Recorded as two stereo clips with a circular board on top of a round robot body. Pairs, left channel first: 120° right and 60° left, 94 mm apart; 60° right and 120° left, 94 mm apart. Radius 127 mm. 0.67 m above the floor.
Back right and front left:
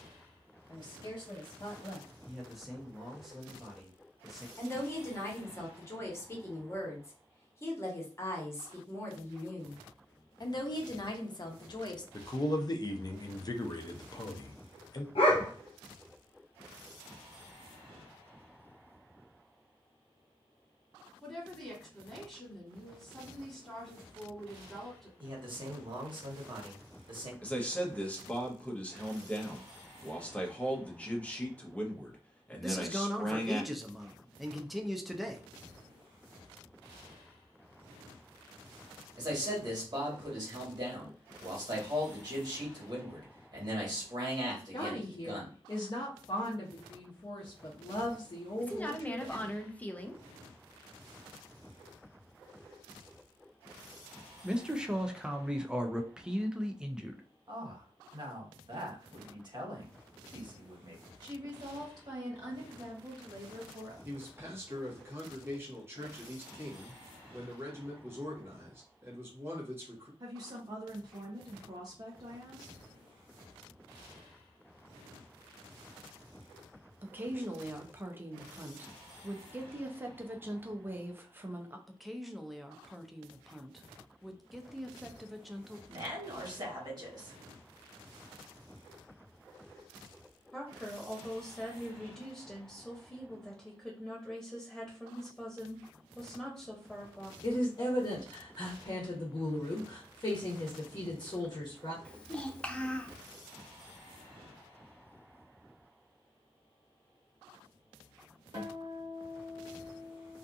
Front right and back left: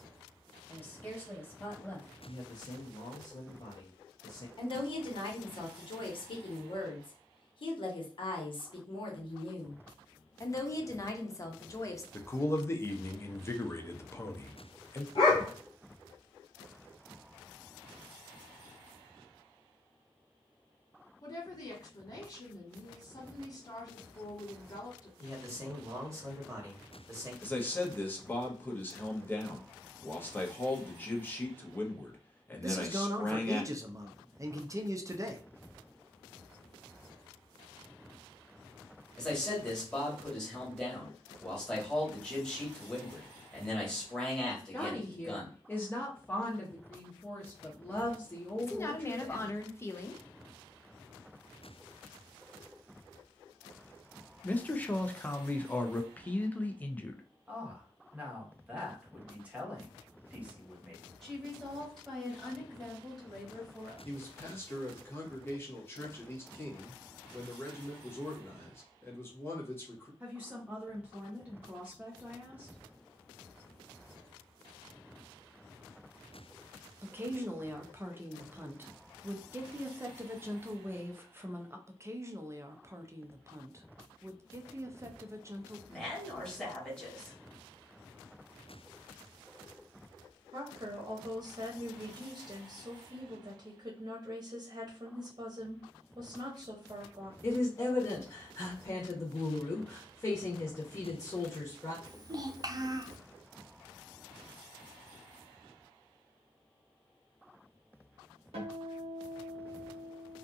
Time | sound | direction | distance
0.7 | a woman speaking | 125° right | 1.2 m
2.2 | a man speaking | 30° right | 0.8 m
4.6 | a woman speaking | 65° right | 1.1 m
10.4 | a woman speaking | 105° right | 0.8 m
12.1 | a man speaking | 110° right | 0.6 m
15.2 | a dog barking | 100° right | 1.0 m
21.2 | a woman speaking | 35° right | 1.6 m
25.2 | a man speaking | 70° left | 1.4 m
27.4 | a man speaking | 75° right | 0.9 m
32.6 | a man speaking | 150° left | 0.5 m
39.2 | a man speaking | 20° left | 1.6 m
44.7 | a woman speaking | 125° right | 0.7 m
48.6 | a woman speaking | 70° right | 0.7 m
54.4 | a man speaking | 10° right | 0.5 m
57.5 | a man speaking | 50° left | 1.3 m
61.2 | a woman speaking | 25° left | 1.7 m
64.0 | a man speaking | straight ahead | 1.3 m
70.2 | a woman speaking | 50° left | 0.8 m
77.0 | a woman speaking | 90° left | 0.6 m
81.9 | a woman speaking | 150° left | 0.6 m
85.9 | a woman speaking | 20° left | 1.7 m
90.5 | a woman speaking | 155° left | 0.9 m
97.4 | a woman speaking | 105° right | 0.9 m
102.0 | a child speaking | 160° left | 0.5 m
108.5 | a guitar | 110° left | 0.7 m